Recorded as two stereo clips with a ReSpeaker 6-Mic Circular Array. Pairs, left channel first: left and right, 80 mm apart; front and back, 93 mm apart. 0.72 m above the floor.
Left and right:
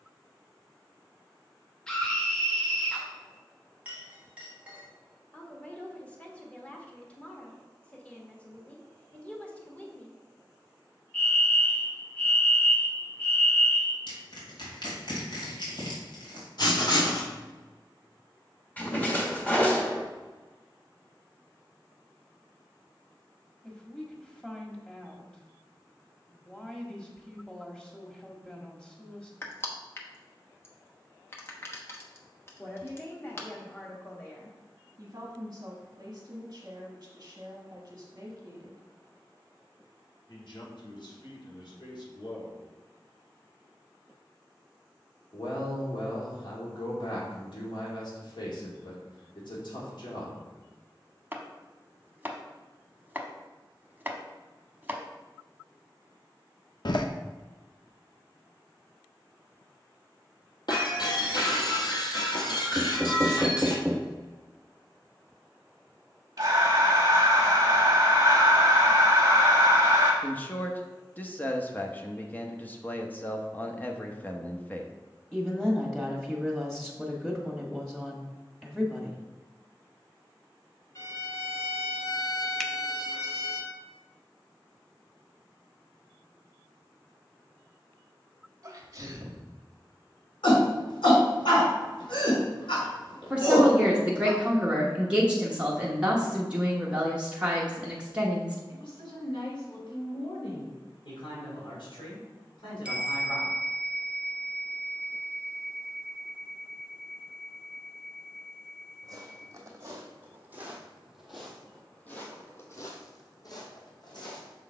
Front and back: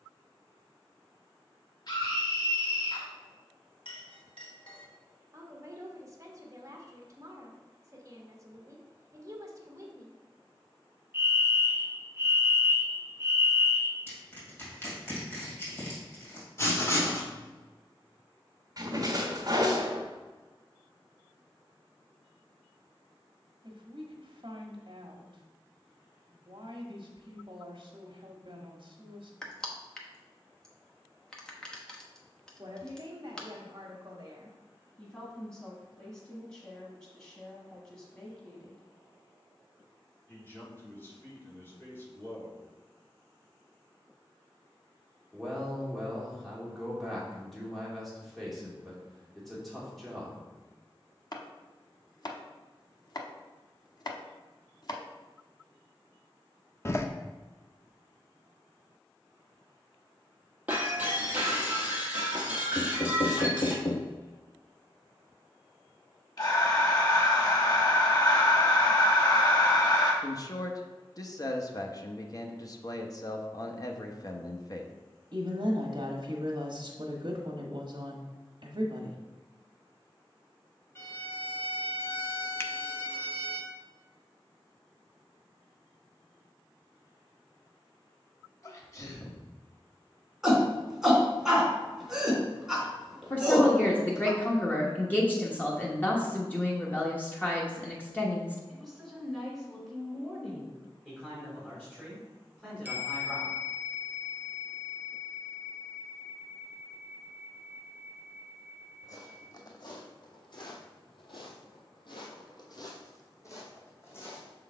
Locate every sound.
1.9 s a scream: 15° left, 0.8 m
3.9 s a clink: 15° right, 1.8 m
5.3 s a woman speaking: 155° left, 1.2 m
11.1 s a fire alarm: 150° left, 1.5 m
14.1 s crushing: 70° left, 2.5 m
16.6 s writing: 60° left, 1.7 m
18.8 s a splash: 155° left, 1.4 m
23.6 s a woman speaking: 170° left, 1.4 m
29.4 s crushing: 75° left, 1.0 m
32.6 s a woman speaking: 150° left, 1.1 m
35.0 s a woman speaking: 60° right, 1.4 m
40.3 s a man speaking: 70° left, 2.5 m
45.3 s a man speaking: 90° left, 2 m
51.3 s chopping: 25° right, 0.9 m
56.9 s a door slam: 60° left, 0.6 m
60.7 s breaking glass: 110° left, 1.5 m
62.8 s knocking: 10° right, 0.5 m
66.4 s breathing: 40° right, 1.6 m
70.2 s a man speaking: 30° left, 0.8 m
75.3 s a woman speaking: 175° left, 1.3 m
81.0 s a violin: 60° left, 1.5 m
82.6 s a finger snap: 15° left, 0.5 m
88.6 s a sneeze: 50° right, 1.2 m
90.4 s a shout: 90° left, 3 m
93.3 s a woman speaking: 30° right, 1.0 m
98.7 s a woman speaking: 90° left, 3.5 m
101.0 s a man speaking: 80° left, 3.5 m
102.8 s a bell: 145° right, 0.5 m
109.0 s footsteps: 45° right, 2 m; by 114.6 s 70° left, 2.5 m